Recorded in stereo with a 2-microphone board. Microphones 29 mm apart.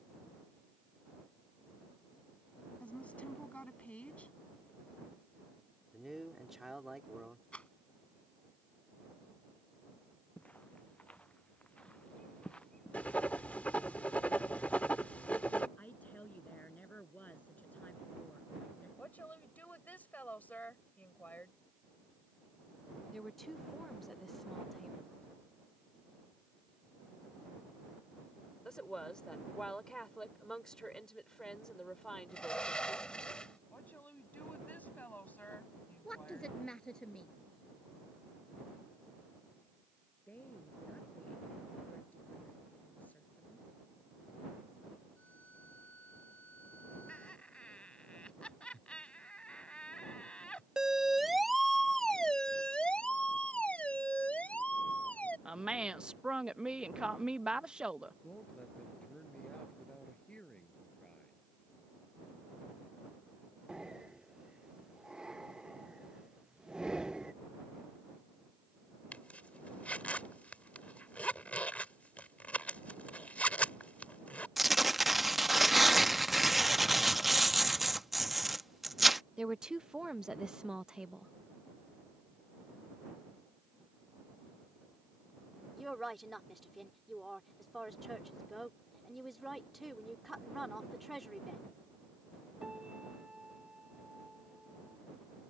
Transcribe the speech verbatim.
Has Miss Temple got a page? The new and childlike world. I tell you there never was such a time before. What shall we do with this fellow, sir? He inquired. There were two forms at this small table. Thus it was that, while a Catholic, amongst her intimate friends and the refined devoted, what shall we do with this fellow, sir? What does it matter to me? They did not say anything for a degree of serfdom. A man sprung at me and caught me by the shoulder. Don't let them turn me out without a hearing, he cried. There were two forms at this small table. You are right enough, Mister Finn, you are, as far as churches go. And you was right, too, when you cut and run off the treasury men.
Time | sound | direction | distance
2.8 | a woman speaking | 55° left (ahead or behind) | ?
5.9 | a man speaking | 10° right (ahead or behind) | ?
7.5 | a rattle | 45° left (ahead or behind) | ?
10.4 | footsteps | 55° left (ahead or behind) | ?
12.9 | writing | 60° left (ahead or behind) | ?
15.8 | a woman speaking | 75° left (ahead or behind) | ?
19.0 | a woman speaking | 75° left (ahead or behind) | ?
23.1 | a woman speaking | 10° left (ahead or behind) | ?
28.6 | a woman speaking | 30° left (ahead or behind) | ?
32.3 | a sliding door | 30° left (ahead or behind) | ?
33.7 | a woman speaking | 85° left | ?
36.0 | a woman speaking | 30° left (ahead or behind) | ?
40.3 | a woman speaking | 65° left (ahead or behind) | ?
45.2 | a violin | 85° left | ?
47.1 | laughter | 35° left (ahead or behind) | ?
50.8 | a siren | 25° right (ahead or behind) | ?
55.5 | a woman speaking | 30° right (ahead or behind) | ?
58.2 | a man speaking | 40° left (ahead or behind) | ?
63.7 | breathing | 30° right (ahead or behind) | ?
69.1 | a zipper | 60° left (ahead or behind) | ?
74.6 | tearing paper | 10° right (ahead or behind) | ?
79.4 | a woman speaking | 20° right (ahead or behind) | ?
85.8 | a woman speaking | centre (ahead or behind) | ?
92.6 | a piano | 35° right (ahead or behind) | ?